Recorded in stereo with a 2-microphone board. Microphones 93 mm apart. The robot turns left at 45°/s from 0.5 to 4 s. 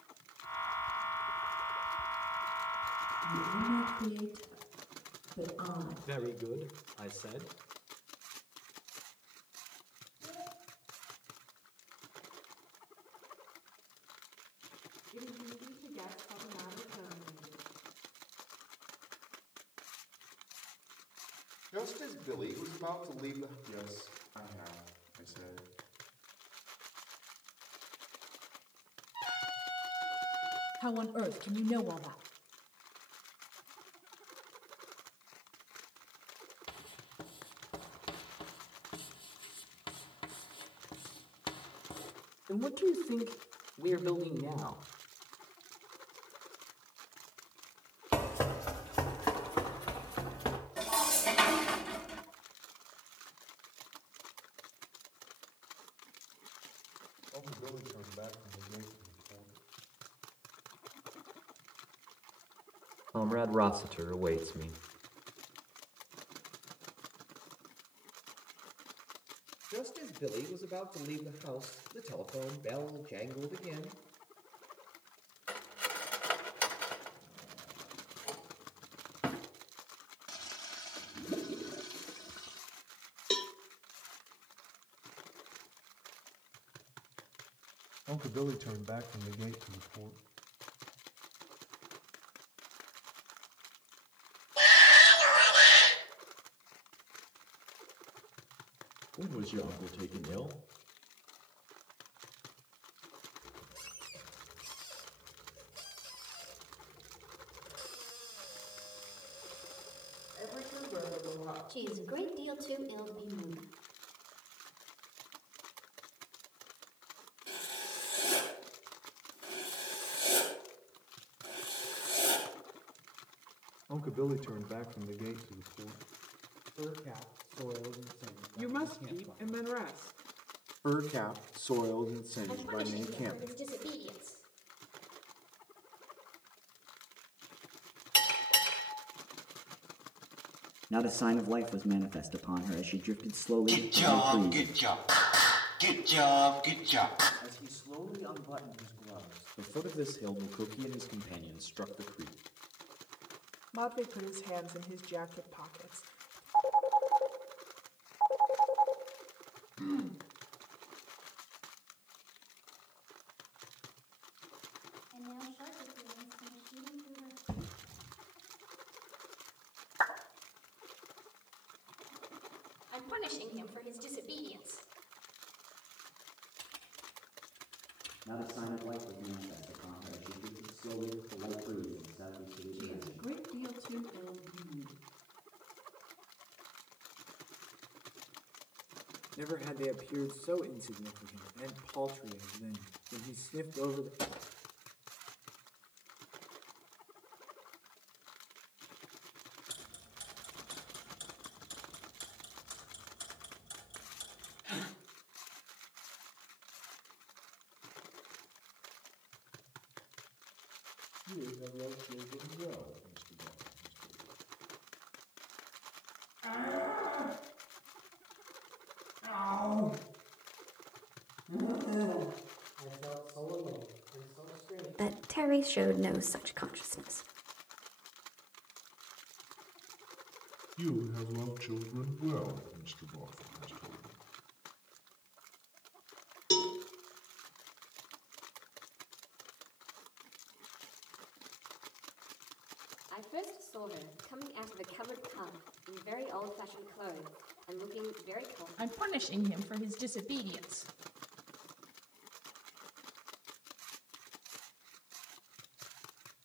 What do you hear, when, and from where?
3.2 s a woman speaking: 80° left, 8.5 m; by 6.0 s 65° left (ahead or behind), 8.5 m
6.1 s a man speaking: 15° left (ahead or behind), 0.9 m
10.2 s a child speaking: 25° left (ahead or behind), 2.5 m
15.1 s a woman speaking: 75° left (ahead or behind), 5 m
21.7 s a man speaking: 65° left (ahead or behind), 6 m
23.7 s a man speaking: 80° left, 7.5 m
29.1 s a trumpet: 75° left (ahead or behind), 7.5 m
30.8 s a woman speaking: 55° left (ahead or behind), 1.1 m
36.7 s writing: 65° left (ahead or behind), 0.5 m
42.5 s a man speaking: 35° left (ahead or behind), 1.8 m
48.1 s running footsteps: 20° left (ahead or behind), 1.2 m; by 50.6 s 55° left (ahead or behind), 4.5 m
50.8 s dishes clattering: 5° left (ahead or behind), 0.7 m
57.3 s a man speaking: 60° left (ahead or behind), 3.5 m
63.1 s a man speaking: 15° right (ahead or behind), 1.0 m
69.7 s a man speaking: 20° left (ahead or behind), 3.5 m
75.5 s cutlery clinking: 15° left (ahead or behind), 1.3 m
80.3 s a toilet flushing: 40° left (ahead or behind), 1.1 m
83.3 s a cowbell: 10° left (ahead or behind), 0.6 m
88.1 s a man speaking: 45° right (ahead or behind), 0.9 m
94.6 s a shout: 70° left (ahead or behind), 2.5 m
99.2 s a man speaking: 35° left (ahead or behind), 1.3 m
103.4 s a squeak: 55° left (ahead or behind), 2 m
110.4 s a woman speaking: 60° left (ahead or behind), 5 m
111.7 s a woman speaking: 75° left (ahead or behind), 4.5 m
117.5 s writing: 85° left, 6 m
123.9 s a man speaking: 10° left (ahead or behind), 1.2 m
126.8 s a man speaking: 15° left (ahead or behind), 2.5 m
128.6 s a woman speaking: 20° left (ahead or behind), 1.6 m
130.8 s a man speaking: 55° left (ahead or behind), 1.1 m
132.5 s a woman speaking: 75° left (ahead or behind), 3 m
138.1 s a bell: 50° left (ahead or behind), 2 m
140.9 s a man speaking: 25° right (ahead or behind), 1.1 m
143.7 s singing: 50° left (ahead or behind), 1.6 m
147.4 s a man speaking: 85° left, 7.5 m
149.6 s a man speaking: 45° left (ahead or behind), 1.3 m
153.7 s a woman speaking: 65° left (ahead or behind), 1.4 m
156.5 s a phone ringing: 80° left, 1.6 m
159.8 s throat clearing: 35° left (ahead or behind), 5.5 m
165.1 s a woman speaking: 35° left (ahead or behind), 4.5 m
167.5 s an explosion: 65° left (ahead or behind), 2.5 m
170.0 s a clap: 65° left (ahead or behind), 1.7 m
172.9 s a woman speaking: 60° left (ahead or behind), 5 m
176.6 s typing on a keyboard: 75° left (ahead or behind), 5 m
178.2 s a man speaking: 85° left, 6.5 m
182.7 s a woman speaking: 85° left, 8 m
189.4 s a man speaking: 20° left (ahead or behind), 1.6 m
194.2 s a gunshot: 65° left (ahead or behind), 1.3 m
199.7 s ticking: 75° left (ahead or behind), 9 m
204.6 s a gasp: 15° left (ahead or behind), 1.5 m
211.3 s a man speaking: 55° left (ahead or behind), 6 m
216.4 s a shout: 55° left (ahead or behind), 5 m
222.8 s a man speaking: 60° left (ahead or behind), 7.5 m
225.0 s a woman speaking: 25° right (ahead or behind), 0.9 m
230.8 s a man speaking: 30° left (ahead or behind), 3 m
236.5 s a cowbell: 40° left (ahead or behind), 1.7 m
243.1 s a woman speaking: 70° left (ahead or behind), 2.5 m
248.8 s a woman speaking: 25° right (ahead or behind), 0.8 m